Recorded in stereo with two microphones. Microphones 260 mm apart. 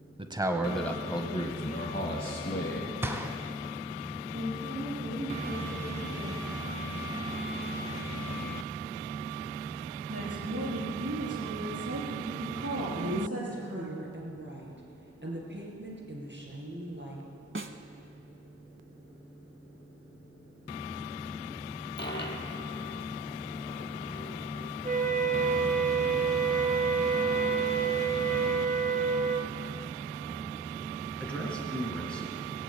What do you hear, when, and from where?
0.2 s a man speaking: 20° right (ahead or behind), 1.0 m; by 2.9 s 55° left (ahead or behind), 1.9 m
3.0 s a gunshot: 10° right (ahead or behind), 1.3 m
4.3 s a woman speaking: 45° right (ahead or behind), 3 m
10.1 s a woman speaking: 65° right (ahead or behind), 5 m
12.9 s a woman speaking: 45° right (ahead or behind), 3.5 m
17.6 s a snare drum: 50° right (ahead or behind), 0.8 m
22.0 s a dropped coin: 45° left (ahead or behind), 1.4 m
24.8 s a flute: 35° right (ahead or behind), 1.3 m
31.2 s a woman speaking: 5° left (ahead or behind), 3 m